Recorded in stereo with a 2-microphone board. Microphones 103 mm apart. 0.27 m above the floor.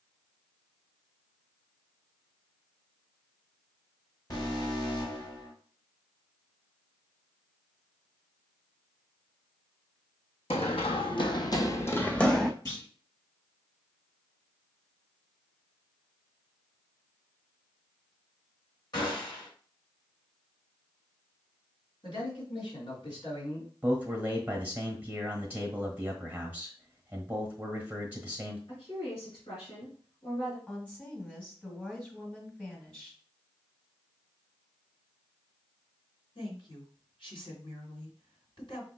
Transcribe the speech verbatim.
The delicate mission of bestowing Both were laid by the same peer on the table of the upper house, and both were referred to the same. A curious expression, or rather. On saying this, the wise woman vanished. Thank you, she said wearily, but that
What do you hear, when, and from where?
4.3 s an alarm: 35° left (ahead or behind), 3 m
10.5 s running footsteps: 80° left, 0.9 m; by 12.5 s centre (ahead or behind), 0.9 m
12.7 s a clunk: 35° left (ahead or behind), 1.5 m
18.9 s a gunshot: 45° left (ahead or behind), 2 m
22.0 s a man speaking: 50° left (ahead or behind), 1.8 m
23.8 s a man speaking: 20° right (ahead or behind), 1.1 m
28.7 s a woman speaking: 60° left (ahead or behind), 2.5 m
30.7 s a woman speaking: 10° left (ahead or behind), 1.7 m
36.4 s a woman speaking: 60° left (ahead or behind), 2 m